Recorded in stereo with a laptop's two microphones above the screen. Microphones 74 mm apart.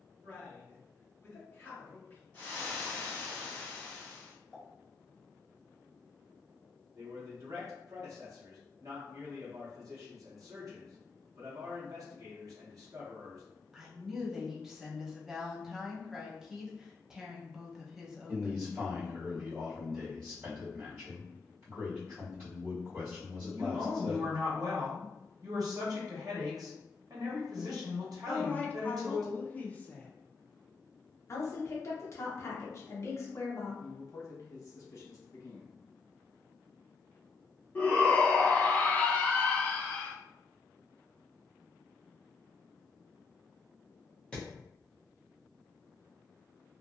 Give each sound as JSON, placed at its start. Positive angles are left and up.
{"t": 0.2, "sound": "a man speaking", "side_deg": 25, "distance_m": 1.2}
{"t": 2.3, "sound": "frying", "side_deg": 25, "distance_m": 1.1}
{"t": 4.5, "sound": "a pop", "side_deg": 0, "distance_m": 1.7}
{"t": 7.0, "sound": "a man speaking", "side_deg": -50, "distance_m": 0.7}
{"t": 13.7, "sound": "a woman speaking", "side_deg": -5, "distance_m": 0.9}
{"t": 18.3, "sound": "a man speaking", "side_deg": -35, "distance_m": 1.6}
{"t": 23.5, "sound": "a woman speaking", "side_deg": -60, "distance_m": 1.0}
{"t": 28.3, "sound": "a woman speaking", "side_deg": 20, "distance_m": 0.5}
{"t": 31.3, "sound": "a woman speaking", "side_deg": 40, "distance_m": 0.8}
{"t": 33.8, "sound": "a man speaking", "side_deg": 50, "distance_m": 1.1}
{"t": 37.8, "sound": "a shout", "side_deg": 20, "distance_m": 0.7}
{"t": 44.3, "sound": "hammering", "side_deg": 10, "distance_m": 1.0}